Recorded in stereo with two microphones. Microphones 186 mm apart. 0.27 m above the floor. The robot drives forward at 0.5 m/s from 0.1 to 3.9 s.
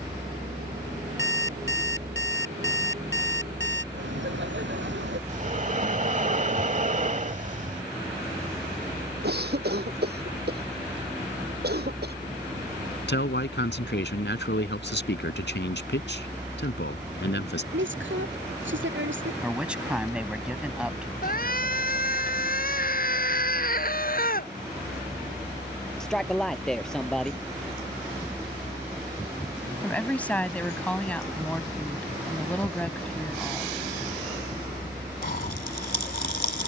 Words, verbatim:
Tell why concentration naturally helps the speaker to change pitch, tempo, and emphasis. Miss Cobb, she said earnestly. For which crime they were given up to. Strike a light there, somebody. From every side they were calling out for more food, and the little Greg could hear it all.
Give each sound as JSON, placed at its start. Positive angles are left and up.
{"t": 1.2, "sound": "an alarm clock", "side_deg": 80}
{"t": 3.9, "sound": "laughter", "side_deg": -70}
{"t": 5.3, "sound": "breathing", "side_deg": -40}
{"t": 9.2, "sound": "a cough", "side_deg": -55}
{"t": 13.1, "sound": "a man speaking", "side_deg": 65}
{"t": 17.7, "sound": "a woman speaking", "side_deg": -75}
{"t": 19.4, "sound": "a man speaking", "side_deg": -5}
{"t": 21.2, "sound": "a shout", "side_deg": 50}
{"t": 26.0, "sound": "a man speaking", "side_deg": 5}
{"t": 29.8, "sound": "a woman speaking", "side_deg": 5}
{"t": 35.2, "sound": "a pop", "side_deg": 50}